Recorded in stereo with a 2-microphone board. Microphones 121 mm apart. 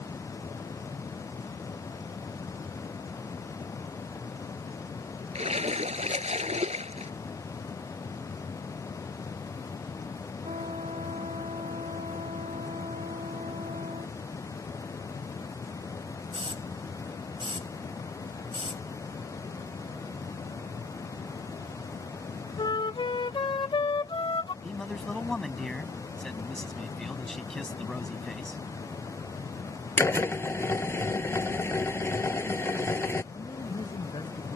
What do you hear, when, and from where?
5.3 s a splash: 70° right (ahead or behind)
10.4 s a trumpet: 75° right (ahead or behind)
16.3 s a hiss: 55° right (ahead or behind)
22.6 s a flute: 50° left (ahead or behind)
24.6 s a man speaking: 5° left (ahead or behind)
30.0 s a drill: 20° left (ahead or behind)
33.3 s a man speaking: 45° left (ahead or behind)